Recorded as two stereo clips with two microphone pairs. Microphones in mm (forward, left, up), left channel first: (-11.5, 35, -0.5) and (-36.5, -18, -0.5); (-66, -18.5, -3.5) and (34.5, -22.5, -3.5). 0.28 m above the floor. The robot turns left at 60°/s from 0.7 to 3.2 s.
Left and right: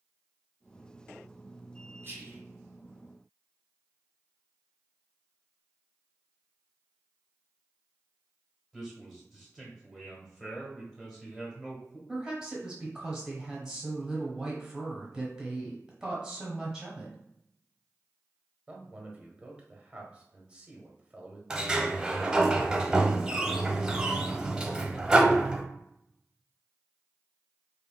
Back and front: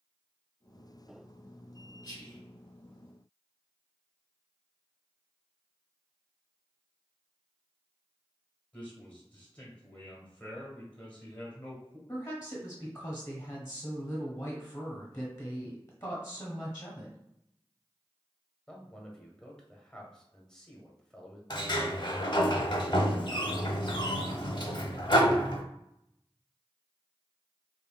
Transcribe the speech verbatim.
This was distinctly unfair because he had no qu- Perhaps it was because they had so little white fur that they thought so much of it. Let one of you go to the house and see what the fellow is.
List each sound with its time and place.
2.0 s whispering: 155° right, 1.4 m; by 2.4 s 175° right, 1.4 m
8.7 s a man speaking: 135° left, 1.2 m
12.1 s a woman speaking: 170° left, 1.1 m
18.7 s a man speaking: 115° right, 0.9 m
21.5 s a sliding door: 170° left, 0.6 m